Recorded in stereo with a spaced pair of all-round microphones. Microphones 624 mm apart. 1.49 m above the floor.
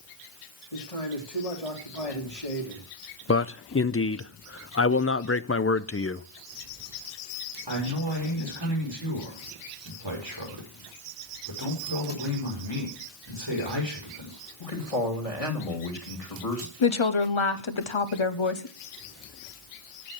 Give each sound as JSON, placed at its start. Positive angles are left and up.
{"t": 0.7, "sound": "a man speaking", "side_deg": 65, "distance_m": 3.0}
{"t": 3.3, "sound": "a man speaking", "side_deg": 25, "distance_m": 0.5}
{"t": 7.7, "sound": "a man speaking", "side_deg": -40, "distance_m": 5.5}
{"t": 14.6, "sound": "a man speaking", "side_deg": 65, "distance_m": 3.0}
{"t": 16.8, "sound": "a woman speaking", "side_deg": 50, "distance_m": 0.9}